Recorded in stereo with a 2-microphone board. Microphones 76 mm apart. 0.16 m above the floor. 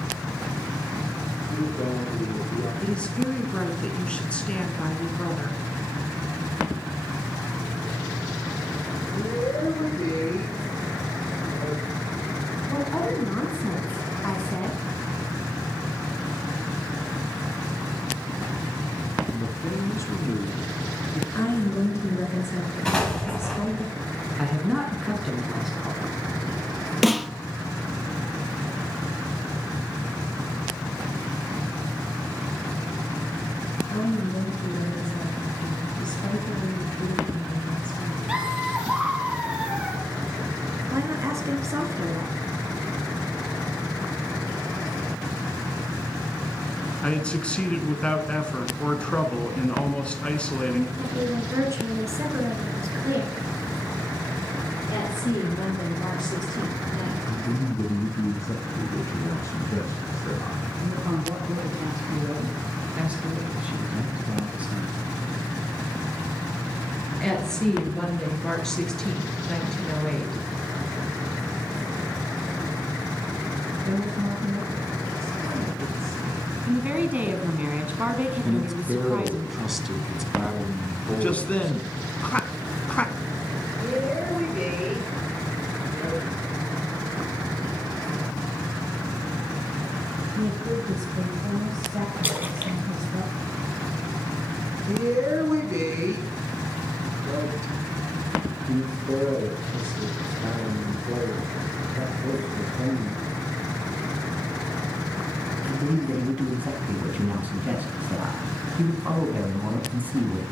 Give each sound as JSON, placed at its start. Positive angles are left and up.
{"t": 1.5, "sound": "a man speaking", "side_deg": 75, "distance_m": 5.5}
{"t": 2.8, "sound": "a woman speaking", "side_deg": 15, "distance_m": 1.6}
{"t": 9.1, "sound": "a woman speaking", "side_deg": 70, "distance_m": 6.5}
{"t": 12.7, "sound": "a woman speaking", "side_deg": 20, "distance_m": 1.3}
{"t": 19.3, "sound": "a man speaking", "side_deg": 40, "distance_m": 1.3}
{"t": 21.3, "sound": "a woman speaking", "side_deg": 35, "distance_m": 2.5}
{"t": 22.9, "sound": "an explosion", "side_deg": 10, "distance_m": 5.5}
{"t": 24.4, "sound": "a man speaking", "side_deg": -5, "distance_m": 1.5}
{"t": 27.0, "sound": "a snare drum", "side_deg": 0, "distance_m": 0.6}
{"t": 33.9, "sound": "a woman speaking", "side_deg": 75, "distance_m": 7.5}
{"t": 38.3, "sound": "laughter", "side_deg": -15, "distance_m": 1.8}
{"t": 40.9, "sound": "a woman speaking", "side_deg": -40, "distance_m": 1.8}
{"t": 47.0, "sound": "a man speaking", "side_deg": 15, "distance_m": 1.5}
{"t": 51.0, "sound": "a woman speaking", "side_deg": -40, "distance_m": 2.5}
{"t": 54.9, "sound": "a woman speaking", "side_deg": 65, "distance_m": 4.0}
{"t": 57.3, "sound": "a man speaking", "side_deg": 40, "distance_m": 2.0}
{"t": 60.8, "sound": "a man speaking", "side_deg": -55, "distance_m": 3.5}
{"t": 63.0, "sound": "a man speaking", "side_deg": -20, "distance_m": 3.0}
{"t": 67.2, "sound": "a woman speaking", "side_deg": 5, "distance_m": 3.0}
{"t": 73.8, "sound": "a woman speaking", "side_deg": -70, "distance_m": 5.0}
{"t": 76.7, "sound": "a woman speaking", "side_deg": -25, "distance_m": 1.3}
{"t": 78.5, "sound": "a man speaking", "side_deg": -5, "distance_m": 1.1}
{"t": 81.1, "sound": "a man speaking", "side_deg": 20, "distance_m": 1.1}
{"t": 83.8, "sound": "a woman speaking", "side_deg": -15, "distance_m": 5.0}
{"t": 90.3, "sound": "a woman speaking", "side_deg": -60, "distance_m": 6.0}
{"t": 92.2, "sound": "a splash", "side_deg": -25, "distance_m": 1.1}
{"t": 94.9, "sound": "a woman speaking", "side_deg": -40, "distance_m": 2.0}
{"t": 98.7, "sound": "a man speaking", "side_deg": -25, "distance_m": 2.0}
{"t": 105.7, "sound": "a man speaking", "side_deg": -20, "distance_m": 1.6}